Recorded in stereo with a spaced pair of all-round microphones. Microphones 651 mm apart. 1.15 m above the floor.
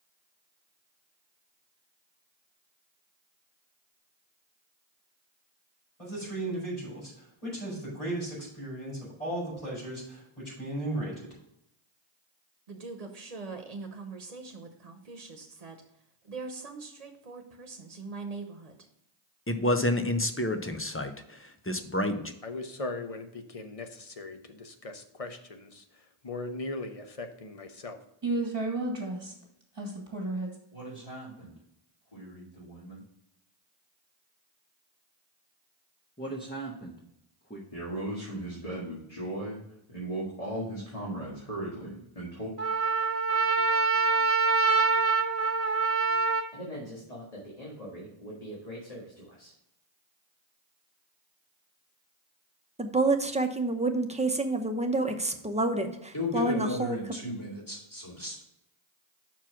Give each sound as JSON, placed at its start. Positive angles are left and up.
{"t": 6.0, "sound": "a man speaking", "side_deg": 80, "distance_m": 5.0}
{"t": 12.7, "sound": "a woman speaking", "side_deg": -75, "distance_m": 0.9}
{"t": 19.5, "sound": "a man speaking", "side_deg": 20, "distance_m": 0.6}
{"t": 22.4, "sound": "a man speaking", "side_deg": 65, "distance_m": 0.9}
{"t": 28.2, "sound": "a woman speaking", "side_deg": -35, "distance_m": 1.9}
{"t": 30.7, "sound": "a man speaking", "side_deg": 75, "distance_m": 4.0}
{"t": 36.2, "sound": "a man speaking", "side_deg": 15, "distance_m": 1.1}
{"t": 37.7, "sound": "a man speaking", "side_deg": 70, "distance_m": 2.0}
{"t": 42.6, "sound": "a trumpet", "side_deg": -60, "distance_m": 1.1}
{"t": 46.5, "sound": "a man speaking", "side_deg": 75, "distance_m": 1.8}
{"t": 52.8, "sound": "a woman speaking", "side_deg": -10, "distance_m": 0.7}
{"t": 56.1, "sound": "a man speaking", "side_deg": 30, "distance_m": 2.5}